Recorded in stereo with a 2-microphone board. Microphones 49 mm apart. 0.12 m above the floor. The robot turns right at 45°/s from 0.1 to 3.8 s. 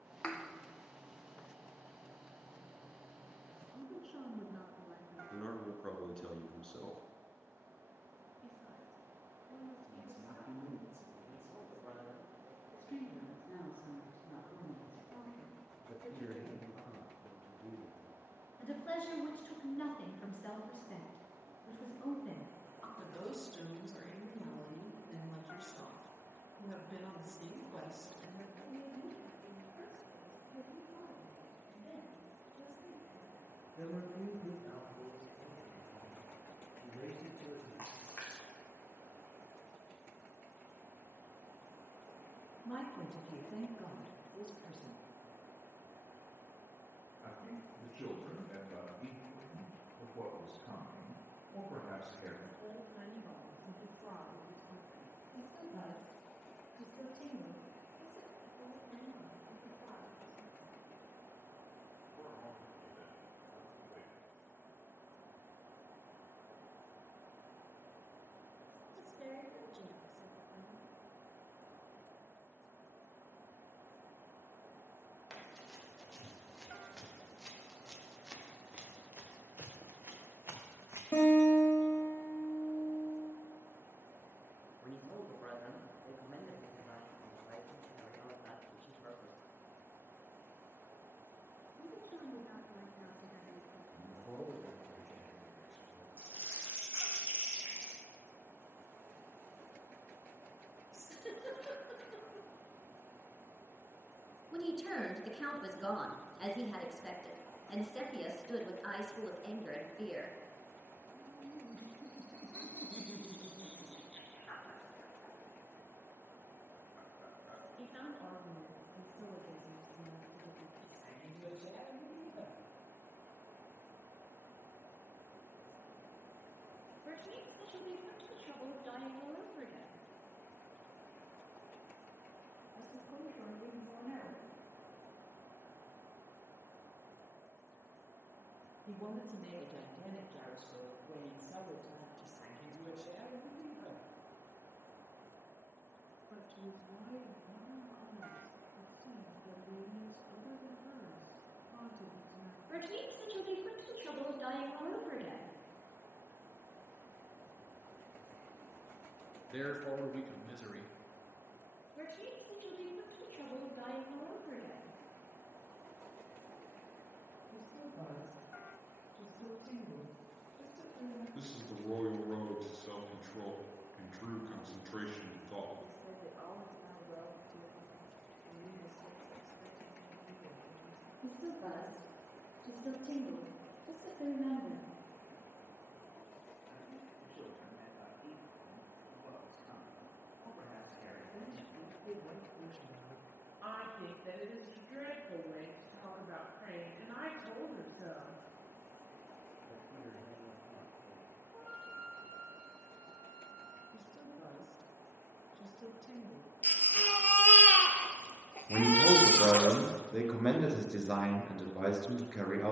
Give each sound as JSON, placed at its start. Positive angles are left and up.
{"t": 0.2, "sound": "a thud", "side_deg": 20, "distance_m": 1.7}
{"t": 3.7, "sound": "a woman speaking", "side_deg": -10, "distance_m": 1.2}
{"t": 5.3, "sound": "a man speaking", "side_deg": 20, "distance_m": 1.1}
{"t": 8.4, "sound": "a woman speaking", "side_deg": 15, "distance_m": 1.7}
{"t": 9.9, "sound": "a man speaking", "side_deg": -50, "distance_m": 1.8}
{"t": 11.2, "sound": "a man speaking", "side_deg": 5, "distance_m": 2.5}
{"t": 12.7, "sound": "a woman speaking", "side_deg": 45, "distance_m": 2.5}
{"t": 15.8, "sound": "a man speaking", "side_deg": -5, "distance_m": 1.4}
{"t": 18.6, "sound": "a woman speaking", "side_deg": 35, "distance_m": 1.7}
{"t": 23.0, "sound": "a woman speaking", "side_deg": 5, "distance_m": 2.0}
{"t": 28.6, "sound": "a woman speaking", "side_deg": -20, "distance_m": 3.0}
{"t": 33.8, "sound": "a man speaking", "side_deg": 25, "distance_m": 2.0}
{"t": 37.8, "sound": "a splash", "side_deg": 25, "distance_m": 1.8}
{"t": 42.6, "sound": "a woman speaking", "side_deg": 20, "distance_m": 1.3}
{"t": 47.2, "sound": "a man speaking", "side_deg": -10, "distance_m": 2.0}
{"t": 52.4, "sound": "a woman speaking", "side_deg": -30, "distance_m": 4.0}
{"t": 55.3, "sound": "a woman speaking", "side_deg": 15, "distance_m": 2.5}
{"t": 58.4, "sound": "a woman speaking", "side_deg": 15, "distance_m": 3.5}
{"t": 62.2, "sound": "a man speaking", "side_deg": 10, "distance_m": 4.0}
{"t": 68.9, "sound": "a woman speaking", "side_deg": 0, "distance_m": 1.5}
{"t": 75.3, "sound": "running footsteps", "side_deg": 5, "distance_m": 3.0}
{"t": 81.1, "sound": "a guitar", "side_deg": 50, "distance_m": 1.9}
{"t": 84.8, "sound": "a man speaking", "side_deg": 25, "distance_m": 1.4}
{"t": 91.8, "sound": "a woman speaking", "side_deg": 40, "distance_m": 1.5}
{"t": 93.9, "sound": "a man speaking", "side_deg": 5, "distance_m": 2.0}
{"t": 96.2, "sound": "crumpling", "side_deg": -50, "distance_m": 2.5}
{"t": 100.9, "sound": "a giggle", "side_deg": 5, "distance_m": 2.0}
{"t": 104.5, "sound": "a woman speaking", "side_deg": 5, "distance_m": 1.1}
{"t": 111.1, "sound": "laughter", "side_deg": 25, "distance_m": 1.7}
{"t": 117.8, "sound": "a woman speaking", "side_deg": -20, "distance_m": 1.9}
{"t": 120.8, "sound": "a man speaking", "side_deg": -10, "distance_m": 4.0}
{"t": 127.0, "sound": "a woman speaking", "side_deg": -30, "distance_m": 1.6}
{"t": 132.8, "sound": "a woman speaking", "side_deg": -20, "distance_m": 3.0}
{"t": 138.9, "sound": "a woman speaking", "side_deg": -30, "distance_m": 1.9}
{"t": 142.2, "sound": "a man speaking", "side_deg": 10, "distance_m": 1.2}
{"t": 146.3, "sound": "a woman speaking", "side_deg": -30, "distance_m": 1.2}
{"t": 152.7, "sound": "a woman speaking", "side_deg": -30, "distance_m": 1.6}
{"t": 159.5, "sound": "a man speaking", "side_deg": 15, "distance_m": 1.4}
{"t": 162.0, "sound": "a woman speaking", "side_deg": 35, "distance_m": 2.0}
{"t": 167.5, "sound": "a woman speaking", "side_deg": 20, "distance_m": 3.5}
{"t": 171.3, "sound": "a man speaking", "side_deg": 10, "distance_m": 1.9}
{"t": 175.8, "sound": "a woman speaking", "side_deg": -5, "distance_m": 1.1}
{"t": 181.2, "sound": "a woman speaking", "side_deg": -40, "distance_m": 2.0}
{"t": 186.7, "sound": "a man speaking", "side_deg": -35, "distance_m": 3.0}
{"t": 191.3, "sound": "a man speaking", "side_deg": -20, "distance_m": 1.4}
{"t": 193.6, "sound": "a woman speaking", "side_deg": -40, "distance_m": 1.4}
{"t": 199.6, "sound": "a man speaking", "side_deg": -10, "distance_m": 3.0}
{"t": 201.5, "sound": "a flute", "side_deg": 5, "distance_m": 4.0}
{"t": 203.9, "sound": "a woman speaking", "side_deg": -10, "distance_m": 1.2}
{"t": 206.6, "sound": "a baby crying", "side_deg": 35, "distance_m": 0.7}
{"t": 208.7, "sound": "a man speaking", "side_deg": -15, "distance_m": 1.4}